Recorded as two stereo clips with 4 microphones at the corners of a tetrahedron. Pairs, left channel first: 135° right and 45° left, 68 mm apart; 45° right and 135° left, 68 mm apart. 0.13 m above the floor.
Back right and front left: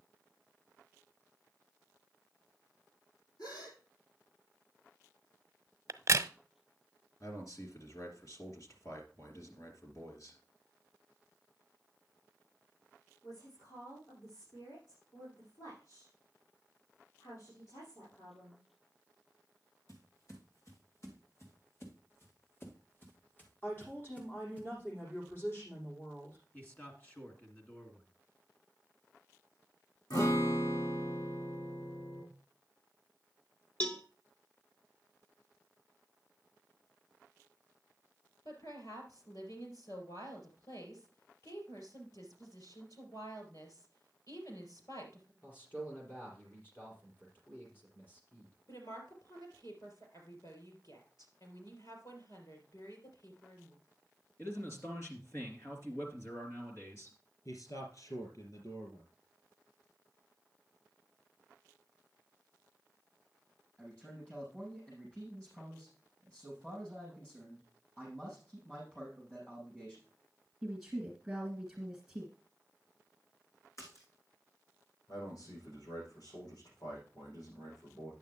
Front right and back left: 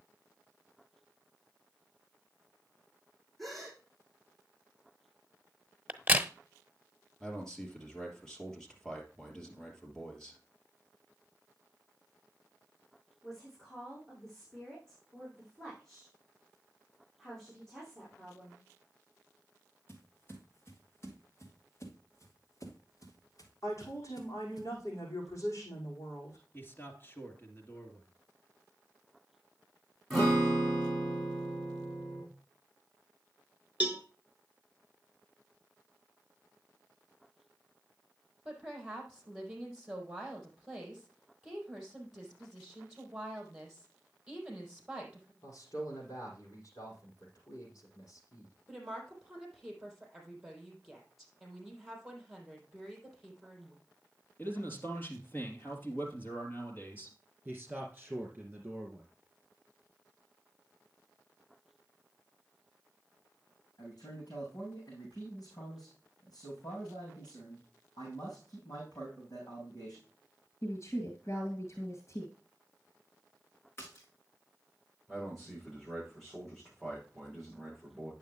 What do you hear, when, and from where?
3.4 s a gasp: 130° right, 2.5 m
5.9 s a crack: 75° left, 0.9 m
7.2 s a man speaking: 125° right, 2.5 m
13.2 s a woman speaking: 125° right, 5.5 m
19.9 s footsteps: 100° right, 4 m; by 24.6 s 65° right, 3 m
23.6 s a woman speaking: 85° right, 6.5 m
26.5 s a man speaking: 85° right, 2 m
30.1 s a guitar: 130° right, 7 m
33.8 s a cowbell: straight behind, 1.1 m
38.5 s a woman speaking: 145° right, 4 m
45.4 s a man speaking: 80° right, 5 m
48.7 s a woman speaking: 140° right, 4 m
54.4 s a man speaking: 100° right, 3 m
57.5 s a man speaking: 160° right, 3.5 m
63.8 s a man speaking: 65° right, 6 m
70.6 s a woman speaking: 40° right, 1.9 m
73.8 s a splash: 95° right, 3.5 m
75.1 s a man speaking: 130° right, 7.5 m